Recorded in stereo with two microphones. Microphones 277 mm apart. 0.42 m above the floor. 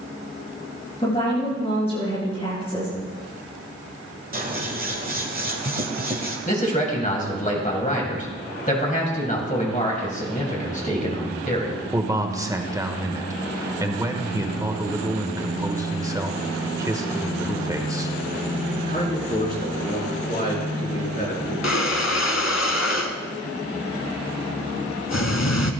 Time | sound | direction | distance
1.0 | a woman speaking | 20° left (ahead or behind) | 6.5 m
4.3 | scissors | 30° right (ahead or behind) | 1.3 m
6.5 | a man speaking | 30° left (ahead or behind) | 2.5 m
11.9 | a man speaking | 10° right (ahead or behind) | 1.1 m
18.8 | a man speaking | 30° left (ahead or behind) | 5 m
21.6 | breathing | 70° left (ahead or behind) | 0.9 m